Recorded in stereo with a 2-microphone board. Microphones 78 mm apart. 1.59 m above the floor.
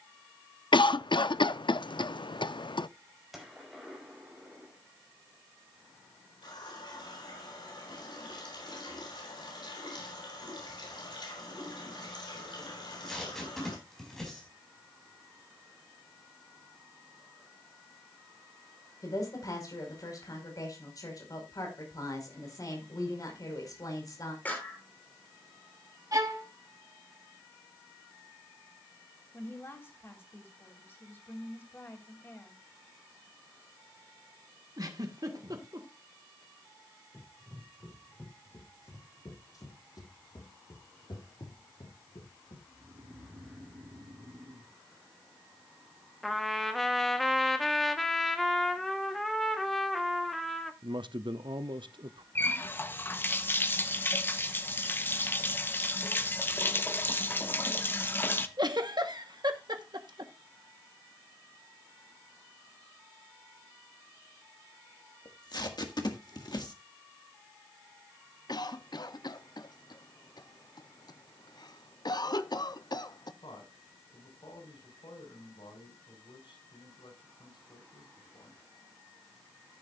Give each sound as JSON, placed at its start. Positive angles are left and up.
{"t": 0.7, "sound": "a cough", "side_deg": 70, "distance_m": 0.6}
{"t": 3.3, "sound": "a gunshot", "side_deg": 0, "distance_m": 4.5}
{"t": 6.4, "sound": "a running tap", "side_deg": 65, "distance_m": 4.0}
{"t": 12.8, "sound": "tape being pulled", "side_deg": 5, "distance_m": 4.5}
{"t": 19.0, "sound": "a woman speaking", "side_deg": 45, "distance_m": 5.0}
{"t": 24.4, "sound": "a clap", "side_deg": 20, "distance_m": 4.0}
{"t": 26.1, "sound": "a violin", "side_deg": -45, "distance_m": 1.6}
{"t": 29.3, "sound": "a woman speaking", "side_deg": 30, "distance_m": 3.0}
{"t": 34.8, "sound": "a giggle", "side_deg": -50, "distance_m": 1.8}
{"t": 37.1, "sound": "running footsteps", "side_deg": 20, "distance_m": 6.0}
{"t": 42.7, "sound": "snoring", "side_deg": -50, "distance_m": 3.0}
{"t": 46.2, "sound": "a trumpet", "side_deg": 0, "distance_m": 1.2}
{"t": 50.8, "sound": "a man speaking", "side_deg": -75, "distance_m": 0.6}
{"t": 52.4, "sound": "a running tap", "side_deg": 25, "distance_m": 0.9}
{"t": 58.6, "sound": "a giggle", "side_deg": -60, "distance_m": 1.2}
{"t": 65.2, "sound": "tape being pulled", "side_deg": 60, "distance_m": 1.6}
{"t": 68.5, "sound": "a cough", "side_deg": 55, "distance_m": 0.8}
{"t": 73.4, "sound": "a man speaking", "side_deg": 85, "distance_m": 6.0}